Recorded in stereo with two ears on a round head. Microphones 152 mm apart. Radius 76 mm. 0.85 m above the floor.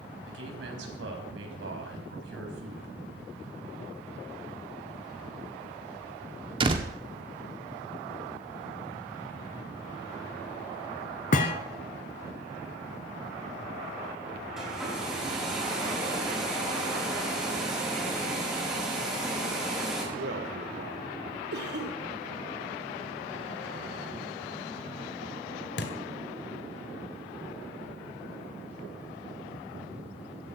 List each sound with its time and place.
0.3 s a man speaking: 80° right, 4.5 m
6.6 s a door slam: 30° right (ahead or behind), 1.6 m
11.3 s a thud: 45° left (ahead or behind), 1.5 m
14.6 s a hair dryer: 5° right (ahead or behind), 7.5 m
20.1 s a man speaking: 70° right (ahead or behind), 1.9 m
21.5 s a cough: 65° right (ahead or behind), 2.5 m
25.8 s a thud: 70° left (ahead or behind), 1.9 m